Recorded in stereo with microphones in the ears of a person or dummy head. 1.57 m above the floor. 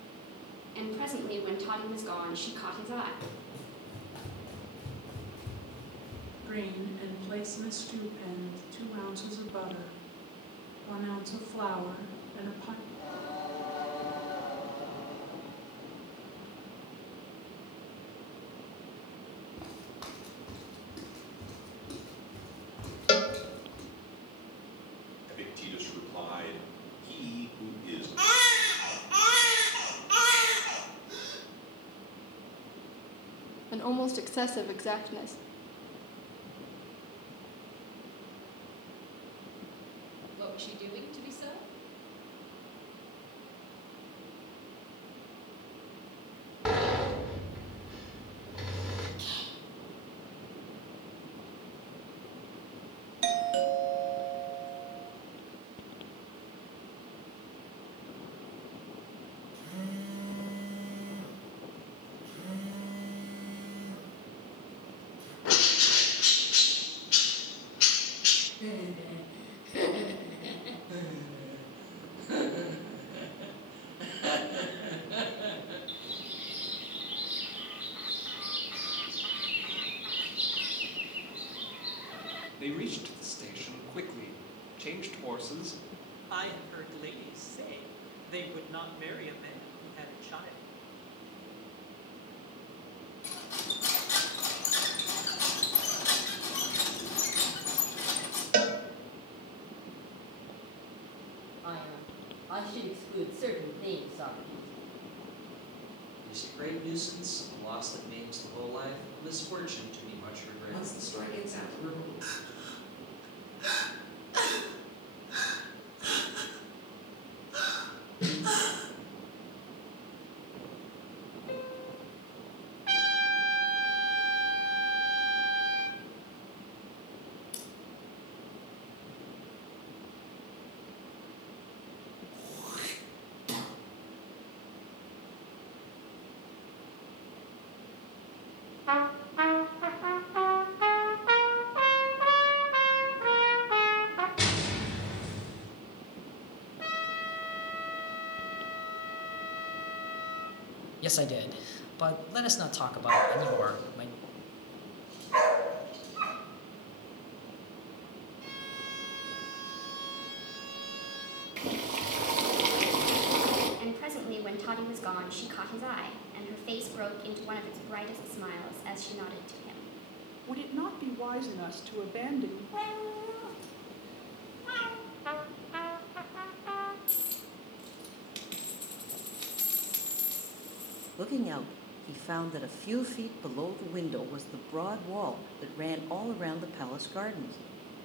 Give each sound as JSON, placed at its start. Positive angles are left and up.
{"t": 0.8, "sound": "a woman speaking", "side_deg": -30, "distance_m": 2.0}
{"t": 3.2, "sound": "running footsteps", "side_deg": 35, "distance_m": 5.0}
{"t": 6.5, "sound": "a woman speaking", "side_deg": -75, "distance_m": 1.8}
{"t": 12.9, "sound": "singing", "side_deg": 20, "distance_m": 1.6}
{"t": 19.6, "sound": "footsteps", "side_deg": -5, "distance_m": 2.0}
{"t": 23.1, "sound": "a cowbell", "side_deg": 30, "distance_m": 0.9}
{"t": 25.3, "sound": "a man speaking", "side_deg": -15, "distance_m": 2.5}
{"t": 28.2, "sound": "a baby crying", "side_deg": -20, "distance_m": 1.2}
{"t": 31.1, "sound": "a gasp", "side_deg": -75, "distance_m": 2.5}
{"t": 33.7, "sound": "a woman speaking", "side_deg": 15, "distance_m": 0.7}
{"t": 40.4, "sound": "a woman speaking", "side_deg": -50, "distance_m": 1.8}
{"t": 46.6, "sound": "a sliding door", "side_deg": -5, "distance_m": 1.8}
{"t": 49.2, "sound": "whispering", "side_deg": -85, "distance_m": 4.5}
{"t": 53.2, "sound": "a doorbell", "side_deg": -60, "distance_m": 0.9}
{"t": 59.5, "sound": "a phone buzzing", "side_deg": -25, "distance_m": 2.5}
{"t": 65.5, "sound": "a bird", "side_deg": 75, "distance_m": 0.5}
{"t": 68.6, "sound": "laughter", "side_deg": 50, "distance_m": 3.0}
{"t": 70.9, "sound": "laughter", "side_deg": -80, "distance_m": 1.6}
{"t": 75.9, "sound": "a bird", "side_deg": -5, "distance_m": 0.6}
{"t": 82.6, "sound": "a man speaking", "side_deg": -10, "distance_m": 1.8}
{"t": 86.3, "sound": "a woman speaking", "side_deg": -55, "distance_m": 1.1}
{"t": 93.2, "sound": "cutlery clinking", "side_deg": 15, "distance_m": 1.5}
{"t": 98.5, "sound": "a cowbell", "side_deg": -50, "distance_m": 1.2}
{"t": 101.6, "sound": "a man speaking", "side_deg": -40, "distance_m": 1.4}
{"t": 106.2, "sound": "a man speaking", "side_deg": -90, "distance_m": 3.5}
{"t": 110.7, "sound": "a woman speaking", "side_deg": 40, "distance_m": 5.0}
{"t": 112.2, "sound": "crying", "side_deg": -80, "distance_m": 1.3}
{"t": 118.2, "sound": "a snare drum", "side_deg": 20, "distance_m": 2.5}
{"t": 121.5, "sound": "a piano", "side_deg": 50, "distance_m": 1.2}
{"t": 122.9, "sound": "a trumpet", "side_deg": -35, "distance_m": 1.1}
{"t": 127.5, "sound": "scissors", "side_deg": 25, "distance_m": 1.4}
{"t": 132.3, "sound": "throat clearing", "side_deg": -40, "distance_m": 1.6}
{"t": 138.9, "sound": "a trumpet", "side_deg": -20, "distance_m": 0.6}
{"t": 144.4, "sound": "an explosion", "side_deg": 5, "distance_m": 4.5}
{"t": 146.8, "sound": "a trumpet", "side_deg": 15, "distance_m": 3.5}
{"t": 151.0, "sound": "a man speaking", "side_deg": 65, "distance_m": 0.8}
{"t": 153.1, "sound": "a dog barking", "side_deg": -50, "distance_m": 3.0}
{"t": 158.4, "sound": "a violin", "side_deg": -70, "distance_m": 1.8}
{"t": 161.6, "sound": "boiling", "side_deg": -40, "distance_m": 1.0}
{"t": 163.8, "sound": "a woman speaking", "side_deg": -35, "distance_m": 1.5}
{"t": 170.5, "sound": "a woman speaking", "side_deg": -25, "distance_m": 0.6}
{"t": 172.7, "sound": "a cat meowing", "side_deg": 5, "distance_m": 1.8}
{"t": 175.2, "sound": "a trumpet", "side_deg": -5, "distance_m": 0.6}
{"t": 177.1, "sound": "a dropped coin", "side_deg": -25, "distance_m": 1.1}
{"t": 181.2, "sound": "a woman speaking", "side_deg": -15, "distance_m": 0.7}